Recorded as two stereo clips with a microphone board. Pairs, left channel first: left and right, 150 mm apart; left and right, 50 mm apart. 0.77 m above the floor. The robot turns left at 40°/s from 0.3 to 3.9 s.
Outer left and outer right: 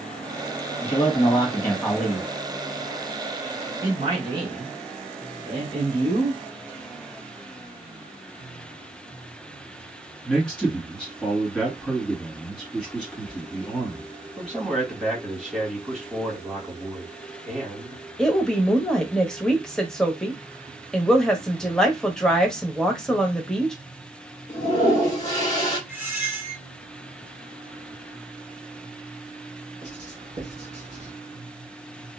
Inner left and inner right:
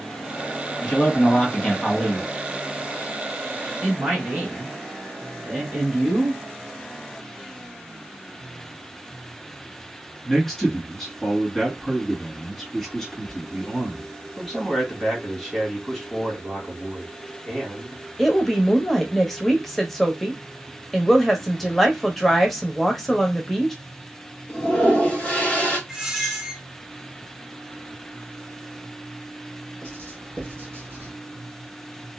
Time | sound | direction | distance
0.8 | a man speaking | 60° left | 1.4 m
3.8 | a man speaking | 30° right (ahead or behind) | 1.2 m
10.2 | a man speaking | 5° left (ahead or behind) | 2.0 m
14.4 | a man speaking | centre (ahead or behind) | 1.8 m
18.2 | a woman speaking | 5° left (ahead or behind) | 0.8 m
24.5 | a toilet flushing | 25° left (ahead or behind) | 1.1 m
25.9 | a squeak | 15° right (ahead or behind) | 0.8 m
29.8 | writing | 50° right (ahead or behind) | 1.7 m